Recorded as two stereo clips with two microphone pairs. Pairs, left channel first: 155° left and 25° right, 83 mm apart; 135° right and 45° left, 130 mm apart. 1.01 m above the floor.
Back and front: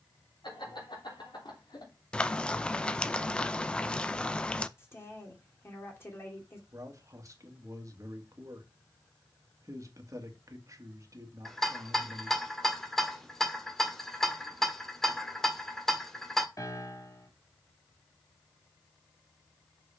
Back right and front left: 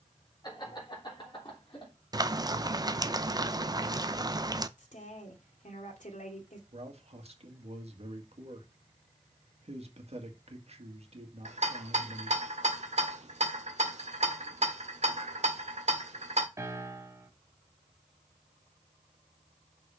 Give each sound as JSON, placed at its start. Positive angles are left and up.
{"t": 0.4, "sound": "laughter", "azimuth_deg": 165, "distance_m": 4.0}
{"t": 2.1, "sound": "frying", "azimuth_deg": 85, "distance_m": 0.6}
{"t": 4.8, "sound": "a woman speaking", "azimuth_deg": -150, "distance_m": 2.5}
{"t": 6.7, "sound": "a man speaking", "azimuth_deg": 15, "distance_m": 1.9}
{"t": 11.4, "sound": "a rattle", "azimuth_deg": 70, "distance_m": 1.4}
{"t": 16.6, "sound": "a piano", "azimuth_deg": 110, "distance_m": 1.7}